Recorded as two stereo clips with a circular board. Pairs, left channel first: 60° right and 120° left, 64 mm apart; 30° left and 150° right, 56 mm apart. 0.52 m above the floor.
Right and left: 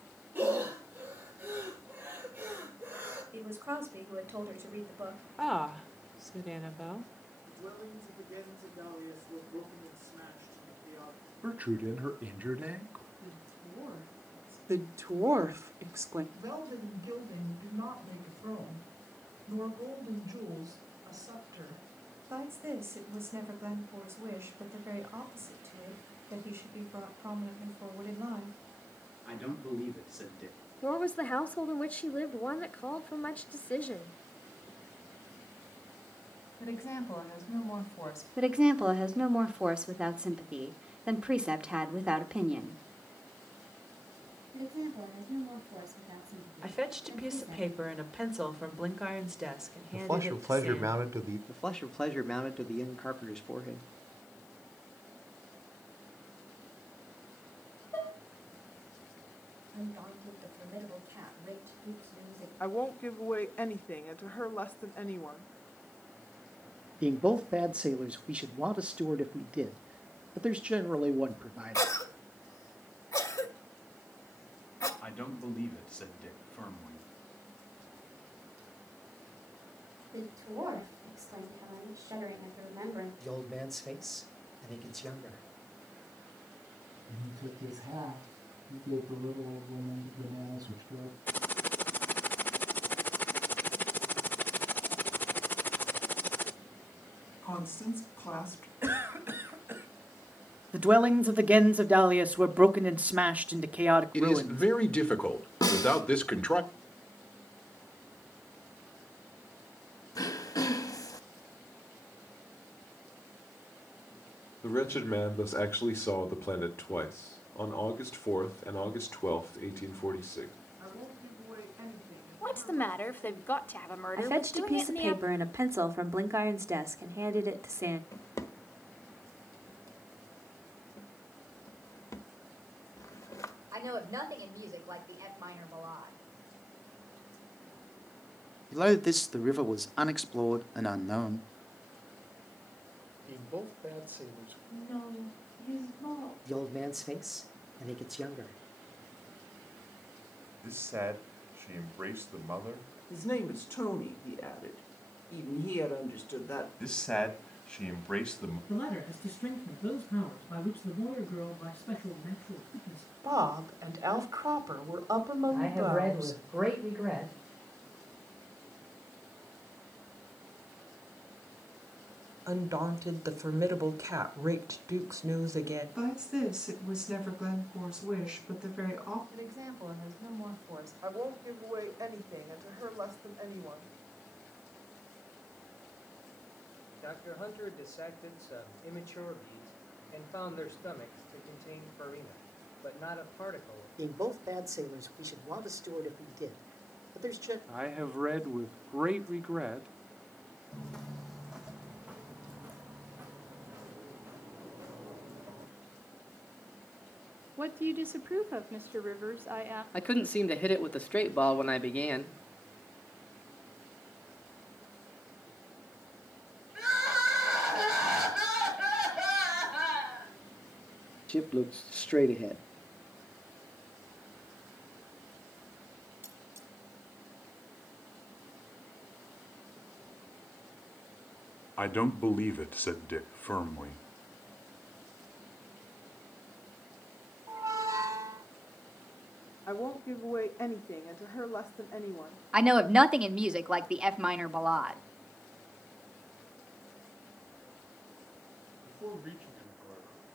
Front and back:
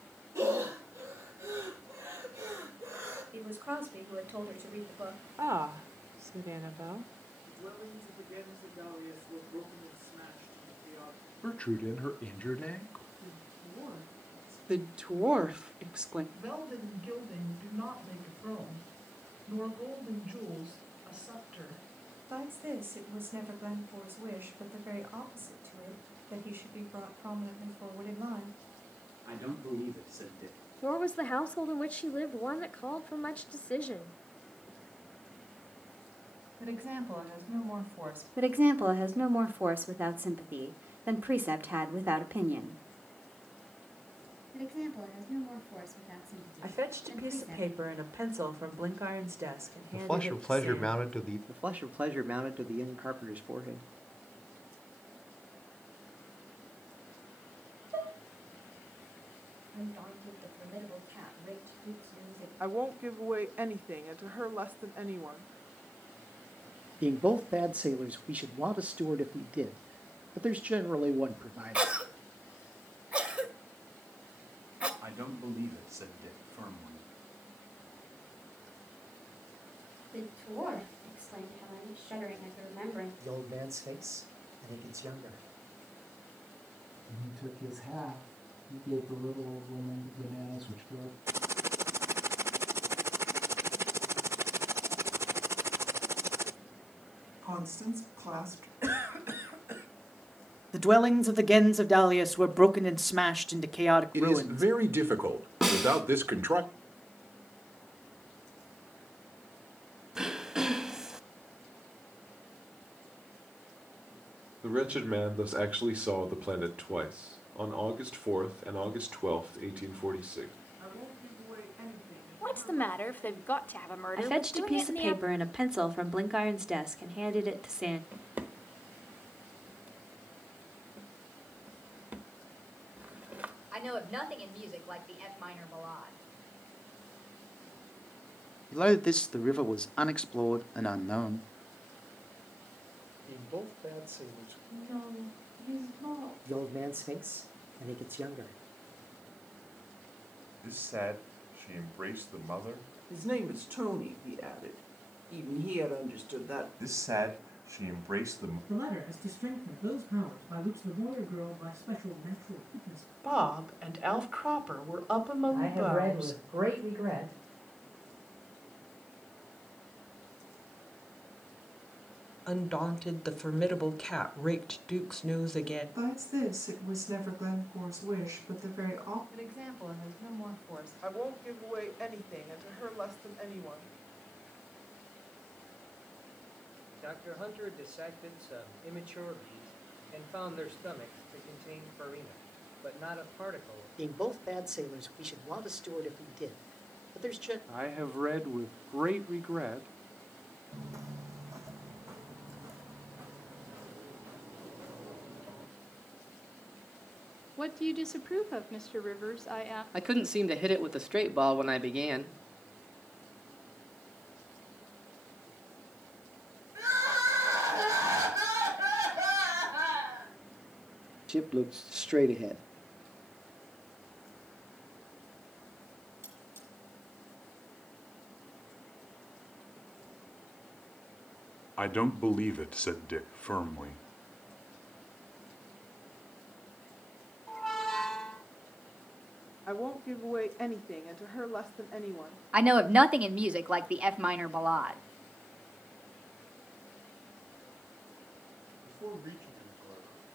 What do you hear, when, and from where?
0.3 s breathing: straight behind, 8 m
3.3 s a woman speaking: 165° left, 2.5 m
5.4 s a woman speaking: 155° right, 1.2 m
7.5 s a man speaking: 170° left, 9 m
11.4 s a man speaking: 75° left, 1.2 m
13.2 s a woman speaking: 175° left, 5.5 m
14.7 s a woman speaking: 145° left, 1.1 m
16.3 s a woman speaking: 140° left, 7 m
22.3 s a woman speaking: 165° left, 2 m
29.2 s a man speaking: 155° right, 6 m
30.8 s a woman speaking: 15° right, 0.8 m
36.6 s a woman speaking: 100° right, 4 m
38.4 s a woman speaking: 175° right, 1.6 m
44.5 s a woman speaking: 120° left, 3.5 m
46.6 s a woman speaking: 160° right, 2 m
49.9 s a man speaking: 100° left, 1.3 m
51.5 s a man speaking: 130° right, 1.0 m
57.9 s dishes clattering: 110° right, 5 m
59.7 s a woman speaking: 170° left, 4.5 m
62.6 s a woman speaking: 110° right, 0.9 m
67.0 s a man speaking: 175° left, 0.8 m
71.7 s a cough: 80° right, 2 m
75.0 s a man speaking: 130° right, 3.5 m
80.1 s a woman speaking: 145° left, 3.5 m
83.2 s a man speaking: 145° right, 2.5 m
87.1 s a woman speaking: 130° left, 5.5 m
91.3 s typing on a keyboard: 120° right, 0.6 m
97.4 s a woman speaking: 115° right, 5 m
98.8 s a cough: 170° left, 3 m
100.7 s a man speaking: 120° left, 0.8 m
104.1 s a man speaking: 125° right, 1.6 m
105.6 s a snare drum: 65° right, 2 m
110.2 s throat clearing: 70° right, 0.6 m
114.6 s a man speaking: 90° right, 1.6 m
120.8 s a woman speaking: 170° left, 7 m
122.4 s a woman speaking: 15° right, 0.9 m
124.2 s a woman speaking: 135° left, 1.2 m
128.1 s a drawer: 90° right, 0.9 m
133.7 s a woman speaking: 135° left, 3 m
138.7 s a man speaking: 25° left, 0.6 m
143.3 s a man speaking: 175° left, 2 m
144.7 s a woman speaking: 105° right, 4.5 m
146.4 s a man speaking: 155° right, 1.0 m
150.6 s a man speaking: 165° left, 2 m
153.1 s a woman speaking: 105° right, 1.7 m
156.8 s a man speaking: 135° right, 2.5 m
158.7 s a man speaking: 115° right, 6 m
163.2 s a woman speaking: 135° left, 2.5 m
165.5 s a man speaking: 165° right, 3 m
172.5 s a woman speaking: 110° left, 1.6 m
175.9 s a woman speaking: 160° right, 6 m
179.3 s a woman speaking: 140° left, 3 m
181.0 s a woman speaking: 125° left, 2 m
187.0 s a man speaking: 85° right, 1.8 m
194.0 s a man speaking: 130° left, 1.4 m
197.7 s a man speaking: 170° left, 1.0 m
200.7 s footsteps: 130° right, 1.6 m; by 205.7 s 165° left, 6.5 m
207.6 s a woman speaking: 105° left, 0.9 m
209.9 s a man speaking: 90° right, 1.1 m
216.8 s crying: 160° right, 7 m
221.3 s a man speaking: 90° right, 1.0 m
226.2 s cutlery clinking: 170° left, 9.5 m
231.8 s a man speaking: 20° right, 1.0 m
237.5 s a squeak: 115° left, 1.2 m
239.7 s a woman speaking: 45° right, 0.8 m
242.5 s a woman speaking: 175° left, 1.0 m
248.8 s a man speaking: 165° right, 6 m